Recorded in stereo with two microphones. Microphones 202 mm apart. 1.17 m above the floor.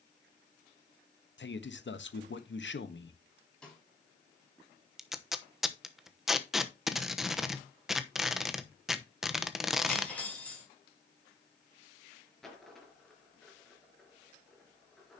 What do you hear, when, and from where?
1.4 s a man speaking: 65° left (ahead or behind), 1.2 m
3.6 s a snare drum: 5° left (ahead or behind), 4.5 m
5.0 s tape being pulled: centre (ahead or behind), 0.9 m
9.9 s cutlery clinking: 10° left (ahead or behind), 4.5 m
12.4 s a dropped coin: centre (ahead or behind), 4 m